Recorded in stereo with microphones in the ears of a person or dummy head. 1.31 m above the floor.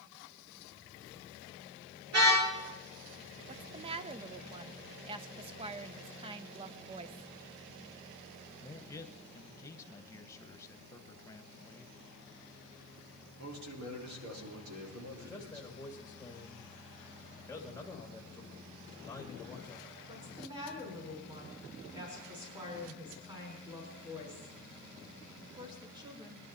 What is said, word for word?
What's the matter, little one? Asked the squire in his kind, bluff voice. More good than peace, my dear sir, said Ferber triumphantly. Those two men are discussing what day of the month it is. Just then a voice exclaimed, "There's another one that took nine into one time." What's the matter, little one? Asked the squire in his kind, bluff voice. Of course, the children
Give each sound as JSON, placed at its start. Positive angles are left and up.
{"t": 2.1, "sound": "a car horn", "side_deg": -85, "distance_m": 8.0}
{"t": 3.5, "sound": "a woman speaking", "side_deg": -30, "distance_m": 0.7}
{"t": 8.6, "sound": "a man speaking", "side_deg": 20, "distance_m": 1.2}
{"t": 13.4, "sound": "a man speaking", "side_deg": -80, "distance_m": 4.0}
{"t": 15.2, "sound": "a man speaking", "side_deg": 15, "distance_m": 2.5}
{"t": 20.1, "sound": "a woman speaking", "side_deg": -25, "distance_m": 4.5}
{"t": 25.4, "sound": "a woman speaking", "side_deg": -20, "distance_m": 2.5}